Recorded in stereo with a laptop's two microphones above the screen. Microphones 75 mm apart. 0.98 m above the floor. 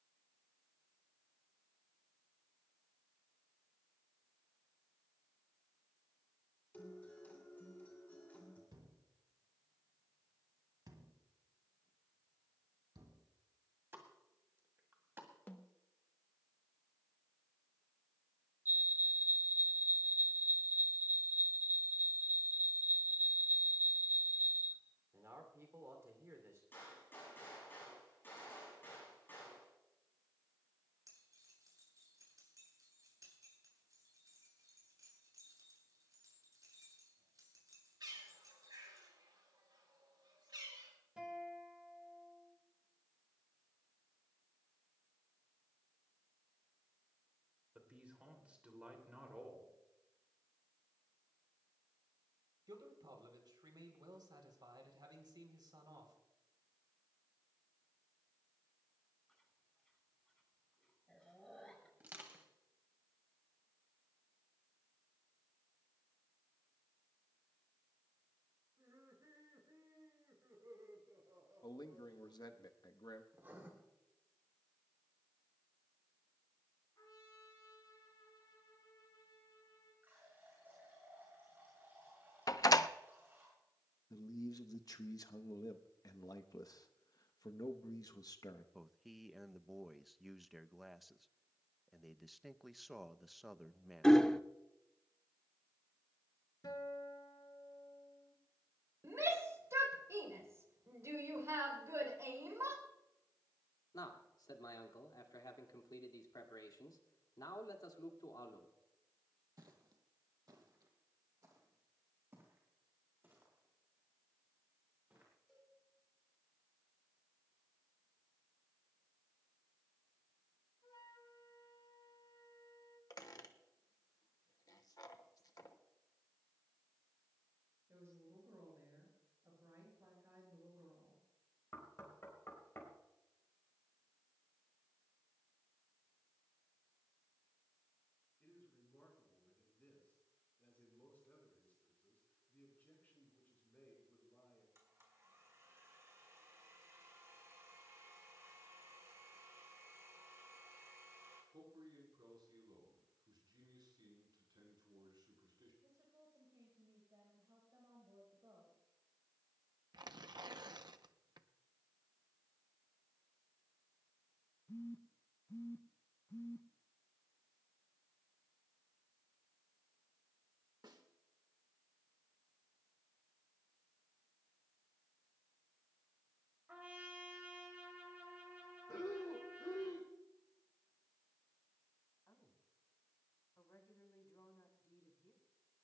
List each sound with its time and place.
6.7 s a guitar: 25° left (ahead or behind), 2.5 m
8.7 s a thud: 70° right (ahead or behind), 2 m
13.9 s a pop: 35° right (ahead or behind), 2.5 m
15.5 s a snare drum: 25° left (ahead or behind), 0.7 m
18.6 s a fire alarm: 35° right (ahead or behind), 1.8 m
25.1 s a man speaking: 40° right (ahead or behind), 2.5 m
26.7 s a gunshot: 30° left (ahead or behind), 7 m
31.1 s keys jangling: 50° right (ahead or behind), 7.5 m
38.0 s a bird: 85° right, 5 m
41.2 s a guitar: 10° right (ahead or behind), 8.5 m
47.8 s a man speaking: 20° right (ahead or behind), 2.5 m
52.7 s a man speaking: 75° right (ahead or behind), 3.5 m
59.3 s chewing: 10° left (ahead or behind), 7.5 m
62.0 s crushing: 25° right (ahead or behind), 1.6 m
68.8 s laughter: 50° right (ahead or behind), 6.5 m
71.6 s a man speaking: 70° left (ahead or behind), 1.0 m
73.3 s writing: 35° right (ahead or behind), 2.5 m
77.0 s a trumpet: 60° left (ahead or behind), 7.5 m
80.0 s a running tap: 30° right (ahead or behind), 6.5 m
82.5 s a door slam: 55° left (ahead or behind), 0.7 m
84.1 s a man speaking: 55° left (ahead or behind), 0.8 m
88.7 s a man speaking: centre (ahead or behind), 0.5 m
94.0 s hammering: 10° left (ahead or behind), 0.6 m
96.6 s a guitar: 70° left (ahead or behind), 2.5 m
99.0 s a shout: 40° right (ahead or behind), 3.5 m
103.9 s a man speaking: 65° left (ahead or behind), 2 m
109.6 s footsteps: 60° right (ahead or behind), 2 m; by 115.3 s 25° right (ahead or behind), 7 m
115.5 s a cowbell: 5° left (ahead or behind), 10 m
120.8 s a flute: 85° left, 1.4 m
123.1 s a squeak: 60° left (ahead or behind), 1.0 m
127.9 s a woman speaking: 40° right (ahead or behind), 7.5 m
131.7 s knocking: 35° left (ahead or behind), 3.5 m
138.4 s a man speaking: 25° left (ahead or behind), 6 m
144.8 s a blender: 40° right (ahead or behind), 4.5 m
151.5 s a man speaking: 85° right, 9 m
155.8 s a woman speaking: 55° right (ahead or behind), 4 m
159.9 s tearing paper: 75° right (ahead or behind), 0.6 m
164.7 s a phone buzzing: 35° left (ahead or behind), 0.8 m
170.8 s a snare drum: 70° right (ahead or behind), 1.3 m
176.7 s a trumpet: 25° right (ahead or behind), 2.5 m
178.9 s breathing: 60° left (ahead or behind), 1.6 m
182.3 s a woman speaking: 45° left (ahead or behind), 4.5 m